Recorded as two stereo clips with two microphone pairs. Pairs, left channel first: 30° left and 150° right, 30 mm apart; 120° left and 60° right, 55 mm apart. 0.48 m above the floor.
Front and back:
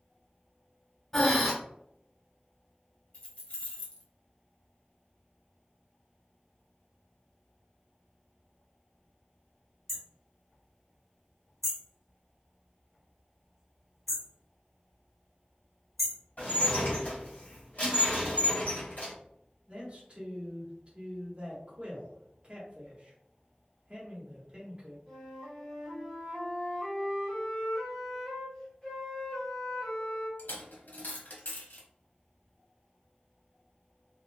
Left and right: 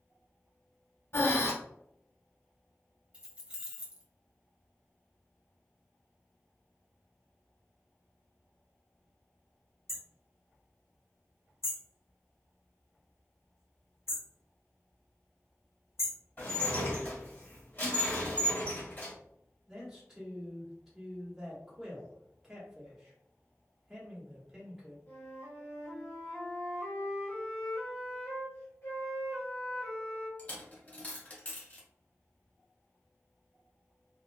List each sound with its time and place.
1.1 s breathing: 110° left, 0.6 m
3.1 s keys jangling: straight ahead, 1.2 m
9.9 s hammering: 120° left, 1.3 m
16.4 s dishes clattering: 65° left, 1.4 m
19.7 s a man speaking: 140° right, 1.2 m
25.1 s a flute: 110° left, 1.6 m
30.4 s a dropped coin: 55° left, 0.9 m